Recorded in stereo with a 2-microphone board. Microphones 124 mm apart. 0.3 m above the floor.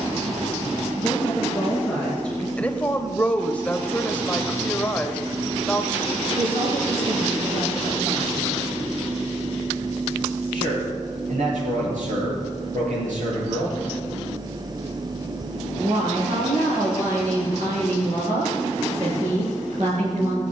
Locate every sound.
1.0 s a woman speaking: 5° left (ahead or behind), 2.5 m
2.6 s a woman speaking: 10° left (ahead or behind), 1.1 m
6.3 s a woman speaking: 45° right (ahead or behind), 5.5 m
10.5 s a man speaking: 80° right, 7.5 m
15.7 s a woman speaking: 65° right (ahead or behind), 5.5 m